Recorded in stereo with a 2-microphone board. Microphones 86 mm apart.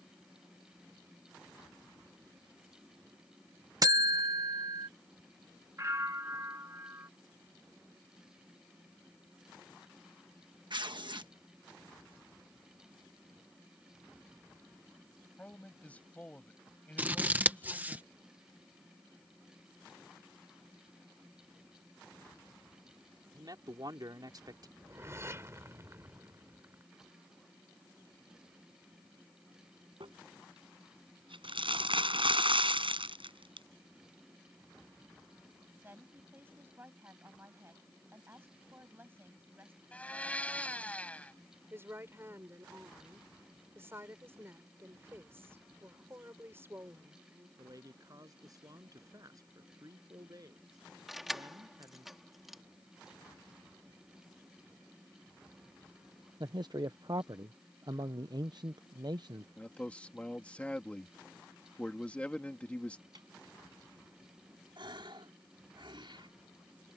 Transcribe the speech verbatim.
Parliament is full of it, and it won't use it. He met the wonder and expectation. Then he placed his right hand on my head and asked for a blessing to rest. His right hand and arm, the side of his neck and face were horribly swollen. The lady caused the swan to fast for three full days. Then, having... The history of property among the ancient nations. Athos smiled sadly, for it was evident that he was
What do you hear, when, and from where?
3.8 s a buzzer: 45° right (ahead or behind)
5.8 s a bell: 35° right (ahead or behind)
10.7 s tearing paper: 65° right (ahead or behind)
15.4 s a man speaking: 15° left (ahead or behind)
17.0 s scissors: 20° right (ahead or behind)
23.3 s a man speaking: 50° right (ahead or behind)
24.8 s a whoosh: 35° right (ahead or behind)
30.0 s crumpling: 85° right
35.8 s a woman speaking: 25° right (ahead or behind)
39.9 s a blender: 15° left (ahead or behind)
41.7 s a woman speaking: 30° right (ahead or behind)
47.6 s a man speaking: 45° right (ahead or behind)
51.1 s keys jangling: 5° right (ahead or behind)
56.4 s a man speaking: 55° right (ahead or behind)
59.6 s a man speaking: 15° left (ahead or behind)
63.1 s a snare drum: 50° right (ahead or behind)
64.8 s a gasp: 70° right (ahead or behind)